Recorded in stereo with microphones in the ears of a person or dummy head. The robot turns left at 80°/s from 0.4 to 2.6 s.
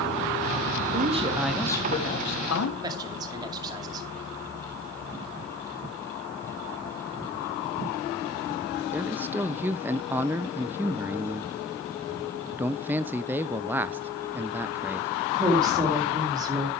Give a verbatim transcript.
Alicia Ivers reports current questions and exercises. There is still youth and honor and humor in me. Don't fancy they will last in that grade. Oh, so I lose your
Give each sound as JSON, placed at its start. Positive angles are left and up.
{"t": 0.9, "sound": "a man speaking", "azimuth_deg": -130, "distance_m": 2.0}
{"t": 2.8, "sound": "a man speaking", "side_deg": -20, "distance_m": 2.5}
{"t": 8.9, "sound": "a man speaking", "side_deg": -10, "distance_m": 0.7}
{"t": 15.3, "sound": "a woman speaking", "side_deg": -20, "distance_m": 2.0}